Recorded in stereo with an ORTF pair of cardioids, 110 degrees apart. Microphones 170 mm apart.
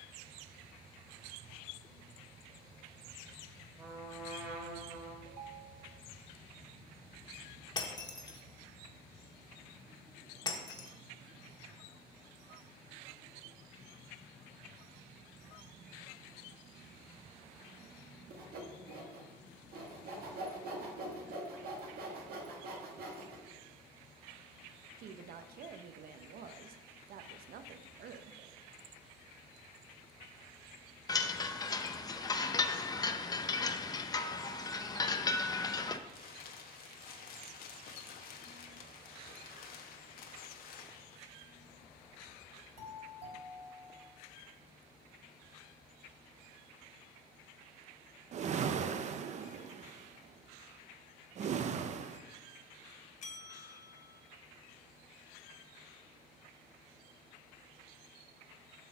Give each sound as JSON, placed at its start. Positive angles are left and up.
{"t": 3.8, "sound": "a trumpet", "azimuth_deg": -10, "distance_m": 2.5}
{"t": 5.2, "sound": "a ringtone", "azimuth_deg": -60, "distance_m": 3.5}
{"t": 7.8, "sound": "breaking glass", "azimuth_deg": 25, "distance_m": 1.3}
{"t": 18.3, "sound": "sawing", "azimuth_deg": -65, "distance_m": 1.9}
{"t": 25.0, "sound": "a woman speaking", "azimuth_deg": -60, "distance_m": 0.8}
{"t": 31.1, "sound": "a chime", "azimuth_deg": 25, "distance_m": 0.6}
{"t": 36.1, "sound": "crumpling", "azimuth_deg": 65, "distance_m": 1.1}
{"t": 42.8, "sound": "a doorbell", "azimuth_deg": -50, "distance_m": 4.0}
{"t": 48.3, "sound": "a whoosh", "azimuth_deg": -45, "distance_m": 0.6}
{"t": 53.2, "sound": "a bell", "azimuth_deg": 50, "distance_m": 1.2}